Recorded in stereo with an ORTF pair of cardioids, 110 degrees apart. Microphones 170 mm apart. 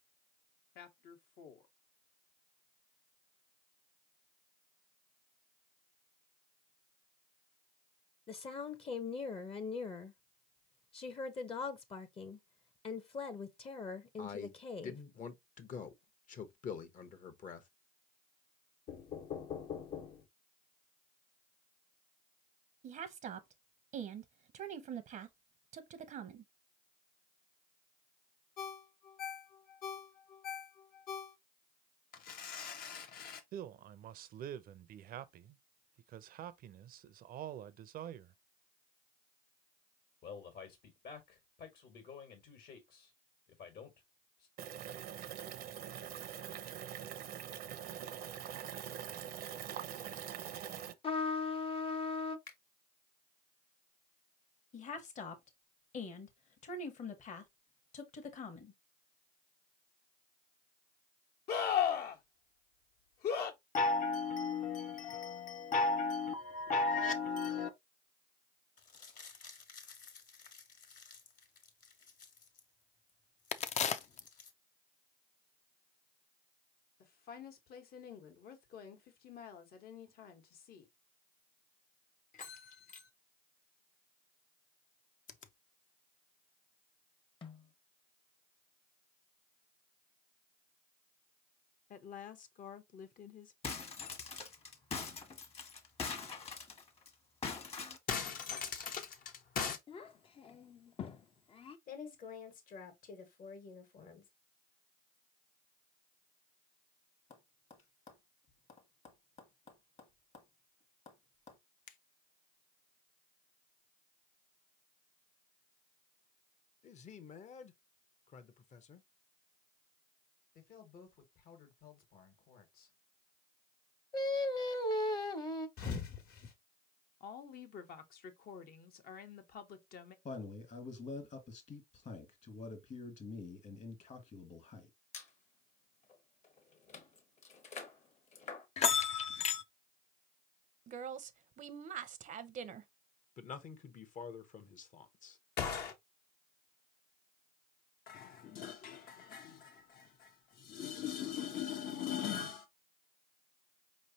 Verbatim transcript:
Chapter four. The sound came nearer and nearer. She heard the dogs barking and fled with terror into I the cave. I didn't want to go, choked Billy under her breath. He half stopped and, turning from the path, took to the common. Still, I must live and be happy, because happiness is all I desire. Well, if I speak back, Pikes will be going in two shakes. If I don't... He half stopped, and, turning from the path, took to the common. The finest place in England, worth going fifty miles at any time to see. At last Garth lifted his... Nothing. Then his glance dropped to the four uniforms. Is he mad? Cried the professor. They failed both with powdered feldspar and quartz. All LibriVox recordings are in the public domain. Finally, I was led up a steep plank to what appeared to me an incalculable height. Girls, we must have dinner. But nothing could be farther from his thoughts.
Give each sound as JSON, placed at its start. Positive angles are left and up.
{"t": 0.8, "sound": "a man speaking", "azimuth_deg": 70, "distance_m": 1.2}
{"t": 8.3, "sound": "a woman speaking", "azimuth_deg": 35, "distance_m": 0.8}
{"t": 14.2, "sound": "a man speaking", "azimuth_deg": 50, "distance_m": 1.0}
{"t": 18.9, "sound": "knocking", "azimuth_deg": 65, "distance_m": 1.4}
{"t": 22.8, "sound": "a woman speaking", "azimuth_deg": -55, "distance_m": 0.7}
{"t": 28.6, "sound": "a ringtone", "azimuth_deg": 55, "distance_m": 1.0}
{"t": 32.1, "sound": "tearing paper", "azimuth_deg": 65, "distance_m": 1.0}
{"t": 33.5, "sound": "a man speaking", "azimuth_deg": -60, "distance_m": 0.6}
{"t": 40.2, "sound": "a man speaking", "azimuth_deg": 60, "distance_m": 1.5}
{"t": 44.6, "sound": "boiling", "azimuth_deg": -65, "distance_m": 0.7}
{"t": 51.0, "sound": "a trumpet", "azimuth_deg": 35, "distance_m": 0.6}
{"t": 52.5, "sound": "a finger snap", "azimuth_deg": 55, "distance_m": 1.4}
{"t": 54.7, "sound": "a woman speaking", "azimuth_deg": 45, "distance_m": 1.2}
{"t": 61.5, "sound": "a scream", "azimuth_deg": 70, "distance_m": 1.4}
{"t": 63.8, "sound": "a chime", "azimuth_deg": 50, "distance_m": 0.9}
{"t": 68.8, "sound": "crumpling", "azimuth_deg": 50, "distance_m": 1.5}
{"t": 73.5, "sound": "a crack", "azimuth_deg": 40, "distance_m": 0.5}
{"t": 77.0, "sound": "a woman speaking", "azimuth_deg": 65, "distance_m": 1.3}
{"t": 82.3, "sound": "a bell", "azimuth_deg": 50, "distance_m": 0.9}
{"t": 85.3, "sound": "a finger snap", "azimuth_deg": 50, "distance_m": 0.6}
{"t": 87.4, "sound": "a snare drum", "azimuth_deg": 30, "distance_m": 0.9}
{"t": 91.9, "sound": "a woman speaking", "azimuth_deg": 50, "distance_m": 1.0}
{"t": 93.6, "sound": "breaking glass", "azimuth_deg": 35, "distance_m": 1.2}
{"t": 98.1, "sound": "breaking glass", "azimuth_deg": 60, "distance_m": 1.0}
{"t": 99.9, "sound": "a child speaking", "azimuth_deg": 35, "distance_m": 0.5}
{"t": 101.9, "sound": "a woman speaking", "azimuth_deg": 55, "distance_m": 1.4}
{"t": 107.3, "sound": "tapping", "azimuth_deg": 40, "distance_m": 1.3}
{"t": 111.9, "sound": "a finger snap", "azimuth_deg": 50, "distance_m": 0.8}
{"t": 116.8, "sound": "a man speaking", "azimuth_deg": 45, "distance_m": 0.8}
{"t": 120.5, "sound": "a man speaking", "azimuth_deg": 65, "distance_m": 1.6}
{"t": 124.1, "sound": "singing", "azimuth_deg": 25, "distance_m": 0.8}
{"t": 125.8, "sound": "a thud", "azimuth_deg": 70, "distance_m": 1.5}
{"t": 127.2, "sound": "a woman speaking", "azimuth_deg": 65, "distance_m": 1.1}
{"t": 130.2, "sound": "a man speaking", "azimuth_deg": 45, "distance_m": 1.7}
{"t": 135.1, "sound": "a squeak", "azimuth_deg": 45, "distance_m": 1.2}
{"t": 138.8, "sound": "a bell", "azimuth_deg": 40, "distance_m": 0.5}
{"t": 140.9, "sound": "a woman speaking", "azimuth_deg": -50, "distance_m": 0.7}
{"t": 143.4, "sound": "a man speaking", "azimuth_deg": 50, "distance_m": 1.0}
{"t": 145.6, "sound": "a gunshot", "azimuth_deg": 70, "distance_m": 1.4}
{"t": 148.1, "sound": "dishes clattering", "azimuth_deg": 60, "distance_m": 0.9}